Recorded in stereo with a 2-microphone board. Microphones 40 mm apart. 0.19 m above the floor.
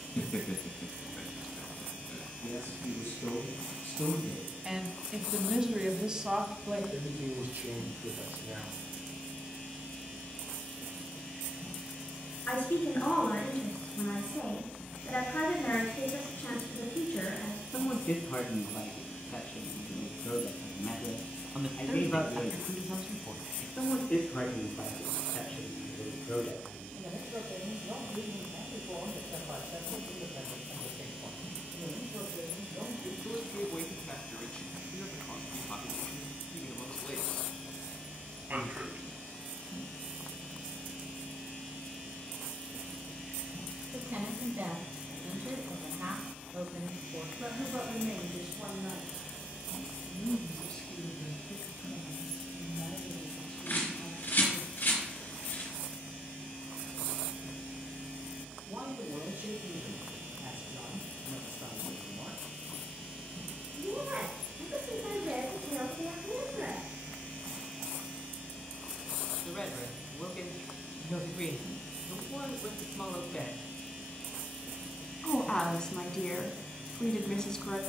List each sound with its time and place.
0.2 s laughter: 35° left (ahead or behind), 1.5 m
2.4 s a man speaking: 65° left (ahead or behind), 3 m
4.7 s a woman speaking: 20° right (ahead or behind), 1.4 m
6.9 s a man speaking: 75° right (ahead or behind), 4 m
12.5 s a woman speaking: 55° left (ahead or behind), 3 m
17.7 s a man speaking: 45° left (ahead or behind), 1.4 m
21.6 s a man speaking: 20° right (ahead or behind), 1.1 m
23.8 s a man speaking: 25° left (ahead or behind), 2.5 m
27.0 s a man speaking: 70° right (ahead or behind), 4.5 m
31.7 s a man speaking: 60° right (ahead or behind), 4.5 m
33.2 s a man speaking: 30° left (ahead or behind), 1.2 m
38.5 s a man speaking: 55° right (ahead or behind), 4.5 m
43.9 s a woman speaking: 70° right (ahead or behind), 3.5 m
47.4 s a woman speaking: 25° right (ahead or behind), 1.7 m
50.1 s a woman speaking: 30° left (ahead or behind), 3 m
53.7 s a bird: 60° left (ahead or behind), 3 m
58.7 s a man speaking: 65° right (ahead or behind), 5 m
63.8 s a woman speaking: 45° right (ahead or behind), 2 m
69.5 s a man speaking: 20° left (ahead or behind), 1.5 m
75.2 s a woman speaking: 20° left (ahead or behind), 1.3 m